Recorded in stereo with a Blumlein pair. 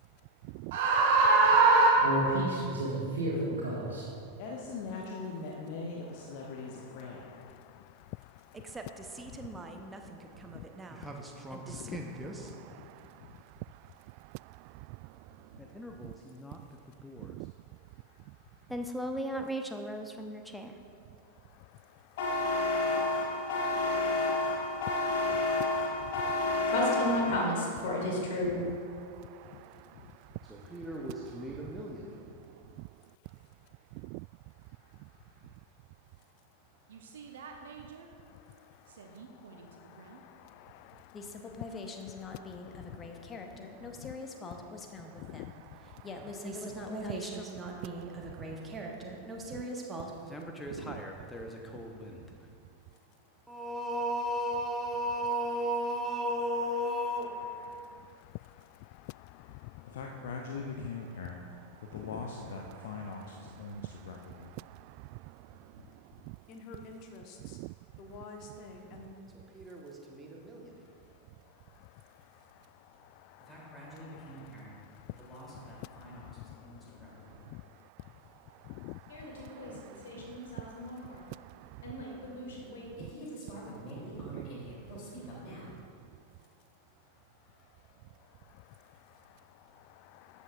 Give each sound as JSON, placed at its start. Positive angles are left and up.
{"t": 0.7, "sound": "a scream", "azimuth_deg": -55, "distance_m": 1.3}
{"t": 2.0, "sound": "a man speaking", "azimuth_deg": -65, "distance_m": 1.7}
{"t": 4.4, "sound": "a woman speaking", "azimuth_deg": 45, "distance_m": 0.9}
{"t": 8.5, "sound": "a woman speaking", "azimuth_deg": -10, "distance_m": 0.8}
{"t": 10.9, "sound": "a man speaking", "azimuth_deg": -5, "distance_m": 1.0}
{"t": 15.6, "sound": "a man speaking", "azimuth_deg": 10, "distance_m": 0.6}
{"t": 18.7, "sound": "a woman speaking", "azimuth_deg": 5, "distance_m": 0.7}
{"t": 22.2, "sound": "a buzzer", "azimuth_deg": 55, "distance_m": 1.4}
{"t": 26.7, "sound": "a woman speaking", "azimuth_deg": 50, "distance_m": 2.5}
{"t": 30.4, "sound": "a man speaking", "azimuth_deg": -5, "distance_m": 0.9}
{"t": 36.9, "sound": "a woman speaking", "azimuth_deg": -60, "distance_m": 0.8}
{"t": 41.1, "sound": "a woman speaking", "azimuth_deg": 25, "distance_m": 0.9}
{"t": 46.4, "sound": "a woman speaking", "azimuth_deg": -15, "distance_m": 1.4}
{"t": 50.2, "sound": "a man speaking", "azimuth_deg": 10, "distance_m": 1.1}
{"t": 53.5, "sound": "singing", "azimuth_deg": 0, "distance_m": 1.1}
{"t": 59.9, "sound": "a man speaking", "azimuth_deg": 55, "distance_m": 0.6}
{"t": 66.5, "sound": "a woman speaking", "azimuth_deg": 40, "distance_m": 1.1}
{"t": 69.3, "sound": "a man speaking", "azimuth_deg": -10, "distance_m": 1.4}
{"t": 73.4, "sound": "a man speaking", "azimuth_deg": 5, "distance_m": 3.0}
{"t": 79.1, "sound": "a woman speaking", "azimuth_deg": 60, "distance_m": 2.5}
{"t": 83.0, "sound": "a woman speaking", "azimuth_deg": 40, "distance_m": 3.0}